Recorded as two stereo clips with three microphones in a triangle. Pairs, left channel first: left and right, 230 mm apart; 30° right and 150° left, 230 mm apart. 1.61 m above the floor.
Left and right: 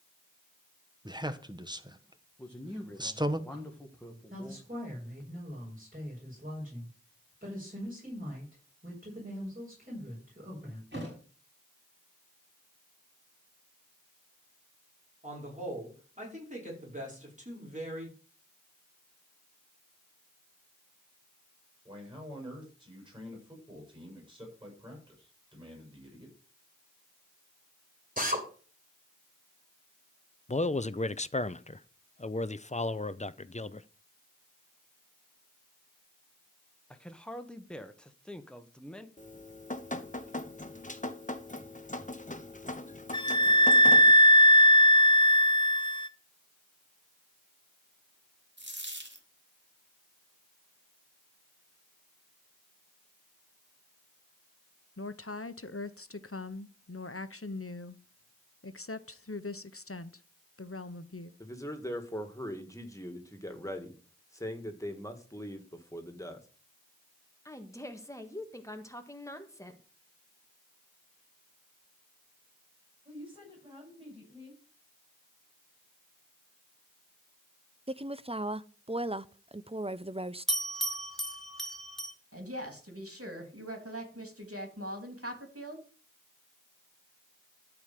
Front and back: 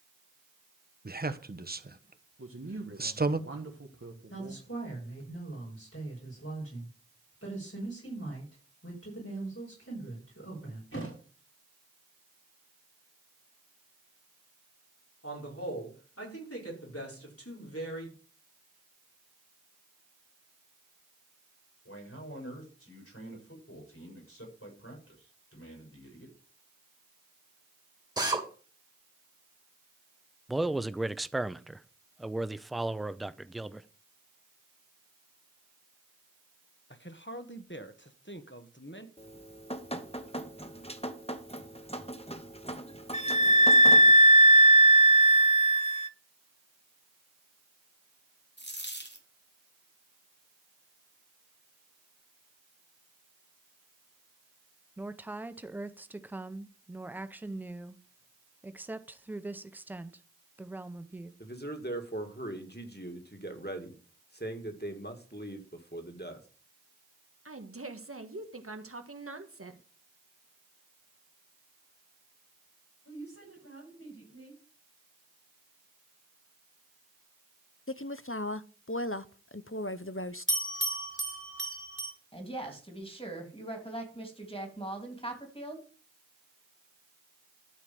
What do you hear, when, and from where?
1.1 s a man speaking: 160° right, 1.0 m
2.4 s a man speaking: 175° left, 1.5 m
4.3 s a woman speaking: 40° right, 6.5 m
10.9 s a thud: 50° right, 5.5 m
15.2 s a man speaking: 35° right, 5.5 m
21.9 s a man speaking: 20° right, 7 m
28.2 s a drill: 140° right, 2.5 m
30.5 s a man speaking: 60° left, 0.5 m
36.9 s a man speaking: 5° left, 1.2 m
39.2 s dripping: 30° left, 1.0 m
43.1 s a flute: 20° left, 0.7 m
48.6 s a dropped coin: 60° right, 1.8 m
55.0 s a woman speaking: 70° left, 0.9 m
61.4 s a man speaking: 15° left, 1.9 m
67.5 s a woman speaking: 165° left, 1.6 m
73.0 s a woman speaking: 25° right, 8 m
77.9 s a woman speaking: 25° right, 0.6 m
80.5 s a bell: straight ahead, 2.5 m
82.3 s a woman speaking: 95° right, 3 m